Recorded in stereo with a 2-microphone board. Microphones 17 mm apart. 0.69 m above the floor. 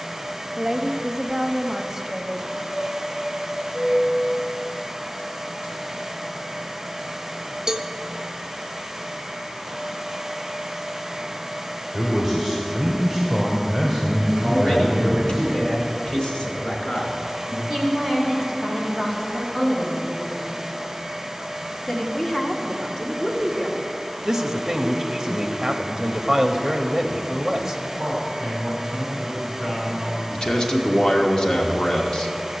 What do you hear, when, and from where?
0.6 s a woman speaking: 30° right (ahead or behind), 0.8 m
2.7 s a chime: 65° left (ahead or behind), 3.5 m
7.7 s a cowbell: 30° right (ahead or behind), 0.6 m
11.9 s a man speaking: 15° right (ahead or behind), 2 m
14.4 s a man speaking: 75° left (ahead or behind), 3.5 m
17.7 s a woman speaking: 20° left (ahead or behind), 3 m
21.9 s a woman speaking: 35° left (ahead or behind), 2.0 m
24.2 s a man speaking: 25° right (ahead or behind), 1.1 m
27.9 s a man speaking: centre (ahead or behind), 4.5 m
30.3 s a man speaking: 50° left (ahead or behind), 1.5 m